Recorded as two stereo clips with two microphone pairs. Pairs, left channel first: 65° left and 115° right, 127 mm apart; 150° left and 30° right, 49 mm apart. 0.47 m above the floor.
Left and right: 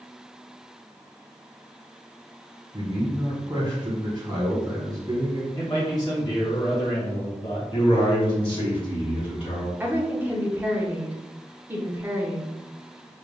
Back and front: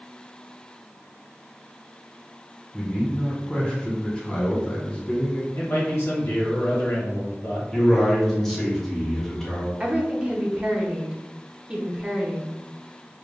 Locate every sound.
2.7 s a man speaking: 155° right, 1.2 m
5.5 s a man speaking: 115° left, 1.9 m
7.7 s a man speaking: 65° left, 1.7 m
9.8 s a woman speaking: 55° right, 0.7 m